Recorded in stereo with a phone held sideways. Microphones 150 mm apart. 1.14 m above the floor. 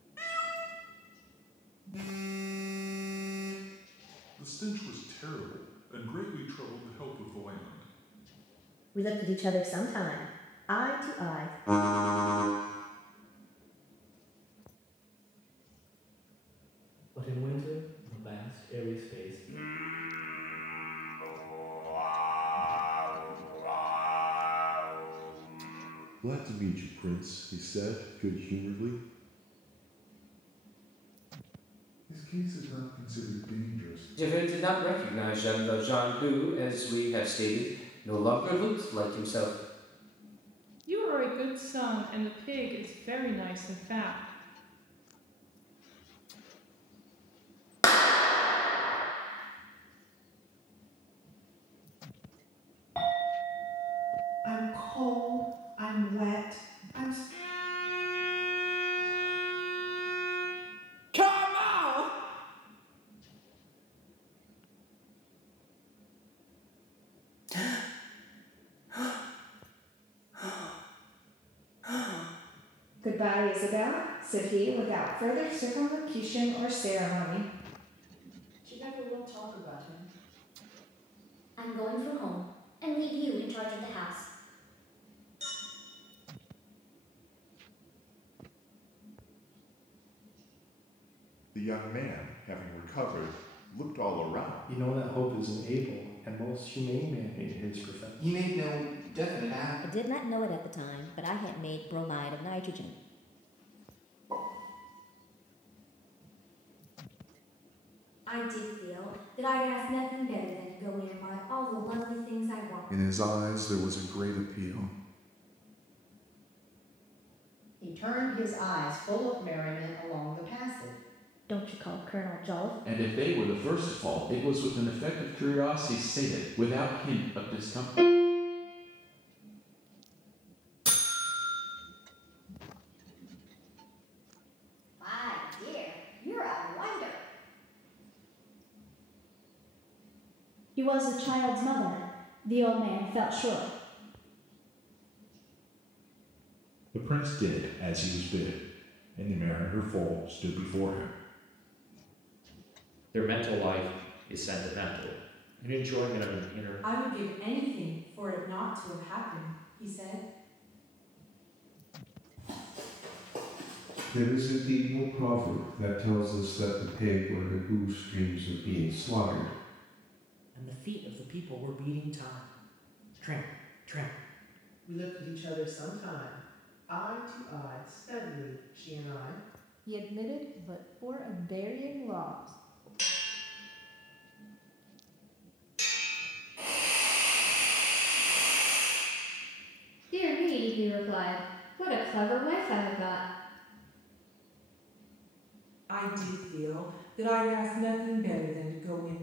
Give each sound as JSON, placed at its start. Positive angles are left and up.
{"t": 0.2, "sound": "a cat meowing", "side_deg": 15, "distance_m": 0.9}
{"t": 1.9, "sound": "a phone buzzing", "side_deg": 40, "distance_m": 1.5}
{"t": 4.4, "sound": "a man speaking", "side_deg": 15, "distance_m": 1.4}
{"t": 8.9, "sound": "a woman speaking", "side_deg": 15, "distance_m": 0.7}
{"t": 11.7, "sound": "typing on a keyboard", "side_deg": 10, "distance_m": 1.2}
{"t": 17.1, "sound": "a man speaking", "side_deg": 15, "distance_m": 2.5}
{"t": 19.5, "sound": "singing", "side_deg": 70, "distance_m": 0.7}
{"t": 26.2, "sound": "a man speaking", "side_deg": -85, "distance_m": 0.5}
{"t": 32.1, "sound": "a man speaking", "side_deg": 35, "distance_m": 1.5}
{"t": 34.2, "sound": "a man speaking", "side_deg": 25, "distance_m": 1.4}
{"t": 40.9, "sound": "a woman speaking", "side_deg": -70, "distance_m": 0.9}
{"t": 47.8, "sound": "a clap", "side_deg": 20, "distance_m": 1.2}
{"t": 53.0, "sound": "a clink", "side_deg": 10, "distance_m": 2.5}
{"t": 54.4, "sound": "a woman speaking", "side_deg": -85, "distance_m": 3.5}
{"t": 57.3, "sound": "a violin", "side_deg": 40, "distance_m": 0.6}
{"t": 61.1, "sound": "a shout", "side_deg": -35, "distance_m": 0.7}
{"t": 67.5, "sound": "a gasp", "side_deg": 25, "distance_m": 0.8}
{"t": 73.0, "sound": "a woman speaking", "side_deg": -45, "distance_m": 1.1}
{"t": 78.6, "sound": "a woman speaking", "side_deg": -75, "distance_m": 2.5}
{"t": 81.6, "sound": "a woman speaking", "side_deg": 25, "distance_m": 2.0}
{"t": 85.4, "sound": "a clink", "side_deg": -50, "distance_m": 1.6}
{"t": 91.5, "sound": "a man speaking", "side_deg": 75, "distance_m": 1.0}
{"t": 94.7, "sound": "a man speaking", "side_deg": 10, "distance_m": 1.9}
{"t": 98.2, "sound": "a man speaking", "side_deg": -5, "distance_m": 3.5}
{"t": 99.8, "sound": "a woman speaking", "side_deg": 55, "distance_m": 0.5}
{"t": 104.3, "sound": "a piano", "side_deg": -25, "distance_m": 0.8}
{"t": 108.3, "sound": "a woman speaking", "side_deg": 40, "distance_m": 2.0}
{"t": 112.9, "sound": "a man speaking", "side_deg": -20, "distance_m": 0.8}
{"t": 117.8, "sound": "a woman speaking", "side_deg": 55, "distance_m": 2.0}
{"t": 121.5, "sound": "a woman speaking", "side_deg": 10, "distance_m": 0.6}
{"t": 122.8, "sound": "a man speaking", "side_deg": -10, "distance_m": 1.0}
{"t": 128.0, "sound": "a piano", "side_deg": -25, "distance_m": 3.0}
{"t": 130.8, "sound": "a buzzer", "side_deg": -35, "distance_m": 2.5}
{"t": 135.0, "sound": "a woman speaking", "side_deg": 30, "distance_m": 2.5}
{"t": 140.8, "sound": "a woman speaking", "side_deg": -45, "distance_m": 0.7}
{"t": 146.9, "sound": "a man speaking", "side_deg": -50, "distance_m": 0.9}
{"t": 153.1, "sound": "a man speaking", "side_deg": -85, "distance_m": 1.1}
{"t": 156.8, "sound": "a woman speaking", "side_deg": -15, "distance_m": 2.5}
{"t": 162.4, "sound": "running footsteps", "side_deg": -50, "distance_m": 2.5}
{"t": 164.1, "sound": "a man speaking", "side_deg": -65, "distance_m": 2.5}
{"t": 170.6, "sound": "a man speaking", "side_deg": -60, "distance_m": 1.0}
{"t": 174.9, "sound": "a woman speaking", "side_deg": 70, "distance_m": 3.5}
{"t": 179.9, "sound": "a woman speaking", "side_deg": -25, "distance_m": 0.7}
{"t": 183.0, "sound": "a bell", "side_deg": 45, "distance_m": 1.3}
{"t": 186.6, "sound": "a hiss", "side_deg": -15, "distance_m": 1.9}
{"t": 190.1, "sound": "a woman speaking", "side_deg": 55, "distance_m": 0.9}
{"t": 195.9, "sound": "a woman speaking", "side_deg": -75, "distance_m": 1.8}